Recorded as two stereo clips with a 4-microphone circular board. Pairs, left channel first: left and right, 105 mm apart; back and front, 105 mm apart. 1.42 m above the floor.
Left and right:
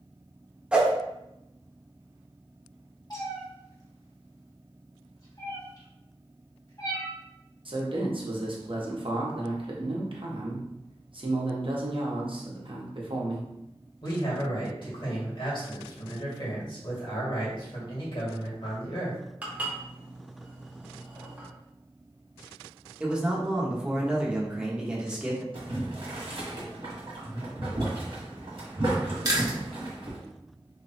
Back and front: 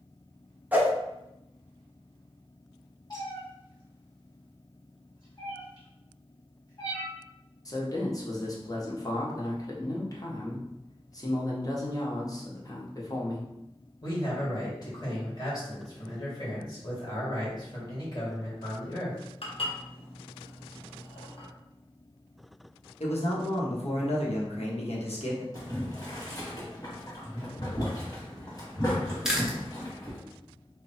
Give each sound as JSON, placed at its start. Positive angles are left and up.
{"t": 0.7, "sound": "a whoosh", "azimuth_deg": -35, "distance_m": 0.7}
{"t": 3.1, "sound": "a cat meowing", "azimuth_deg": 135, "distance_m": 1.8}
{"t": 7.7, "sound": "a man speaking", "azimuth_deg": -125, "distance_m": 0.9}
{"t": 14.0, "sound": "a man speaking", "azimuth_deg": 130, "distance_m": 1.9}
{"t": 19.4, "sound": "dishes clattering", "azimuth_deg": -165, "distance_m": 1.0}
{"t": 23.0, "sound": "a man speaking", "azimuth_deg": -170, "distance_m": 1.0}
{"t": 25.5, "sound": "boiling", "azimuth_deg": -125, "distance_m": 1.3}
{"t": 29.2, "sound": "chewing", "azimuth_deg": -85, "distance_m": 0.9}